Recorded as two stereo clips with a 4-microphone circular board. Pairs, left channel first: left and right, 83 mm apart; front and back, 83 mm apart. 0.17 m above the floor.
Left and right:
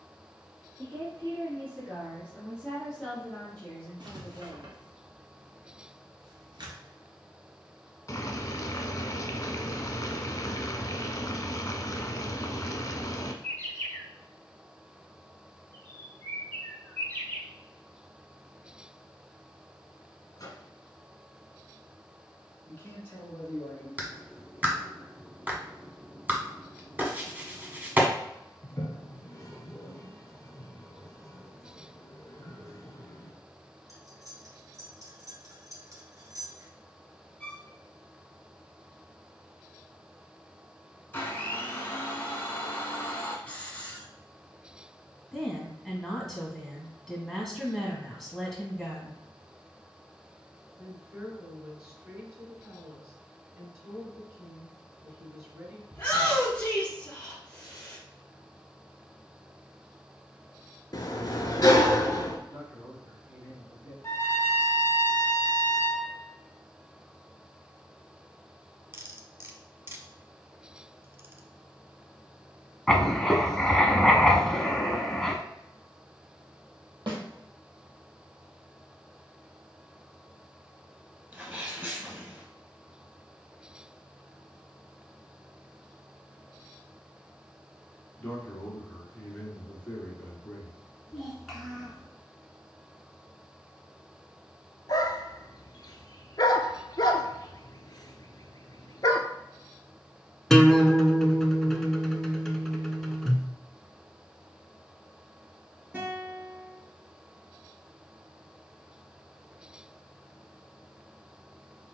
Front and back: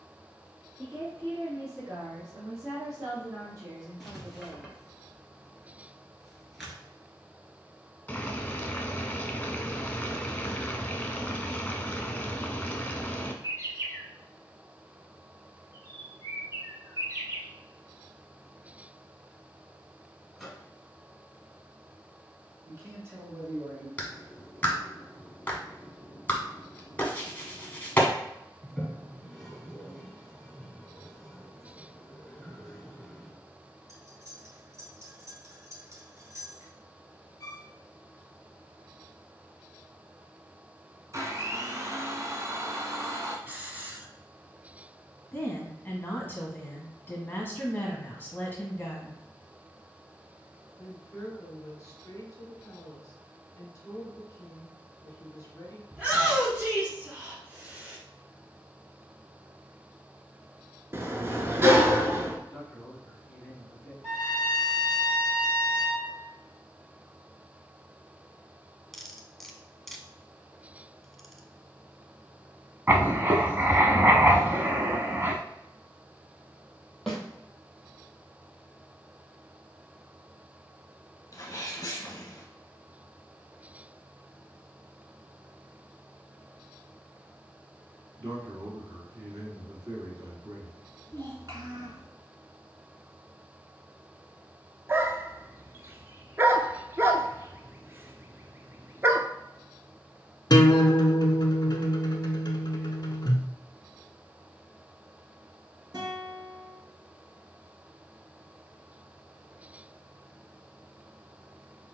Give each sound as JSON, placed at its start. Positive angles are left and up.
{"t": 0.8, "sound": "a woman speaking", "azimuth_deg": -130, "distance_m": 2.0}
{"t": 4.0, "sound": "writing", "azimuth_deg": -90, "distance_m": 1.5}
{"t": 8.1, "sound": "boiling", "azimuth_deg": 65, "distance_m": 0.7}
{"t": 13.4, "sound": "a bird", "azimuth_deg": 150, "distance_m": 1.1}
{"t": 20.4, "sound": "a microwave", "azimuth_deg": 95, "distance_m": 1.2}
{"t": 22.7, "sound": "a man speaking", "azimuth_deg": 140, "distance_m": 1.8}
{"t": 24.0, "sound": "a clap", "azimuth_deg": -45, "distance_m": 1.0}
{"t": 28.6, "sound": "a toilet flushing", "azimuth_deg": 85, "distance_m": 1.0}
{"t": 33.9, "sound": "cutlery clinking", "azimuth_deg": -130, "distance_m": 1.4}
{"t": 37.4, "sound": "a violin", "azimuth_deg": 20, "distance_m": 0.6}
{"t": 41.1, "sound": "a blender", "azimuth_deg": 145, "distance_m": 0.9}
{"t": 43.5, "sound": "a hiss", "azimuth_deg": 140, "distance_m": 0.7}
{"t": 45.3, "sound": "a woman speaking", "azimuth_deg": 0, "distance_m": 1.4}
{"t": 50.8, "sound": "a woman speaking", "azimuth_deg": -40, "distance_m": 2.0}
{"t": 55.9, "sound": "a shout", "azimuth_deg": 135, "distance_m": 1.1}
{"t": 60.9, "sound": "a sliding door", "azimuth_deg": 120, "distance_m": 0.7}
{"t": 62.5, "sound": "a man speaking", "azimuth_deg": -90, "distance_m": 1.4}
{"t": 64.0, "sound": "a trumpet", "azimuth_deg": 115, "distance_m": 1.2}
{"t": 68.9, "sound": "cutlery clinking", "azimuth_deg": -85, "distance_m": 0.6}
{"t": 72.9, "sound": "writing", "azimuth_deg": 165, "distance_m": 0.6}
{"t": 77.1, "sound": "a snare drum", "azimuth_deg": -90, "distance_m": 2.0}
{"t": 81.3, "sound": "a sneeze", "azimuth_deg": -30, "distance_m": 1.5}
{"t": 88.2, "sound": "a man speaking", "azimuth_deg": 160, "distance_m": 1.8}
{"t": 91.1, "sound": "a child speaking", "azimuth_deg": -175, "distance_m": 1.8}
{"t": 94.9, "sound": "a dog barking", "azimuth_deg": 120, "distance_m": 0.6}
{"t": 100.5, "sound": "a guitar", "azimuth_deg": 5, "distance_m": 0.5}
{"t": 105.9, "sound": "a guitar", "azimuth_deg": -160, "distance_m": 2.0}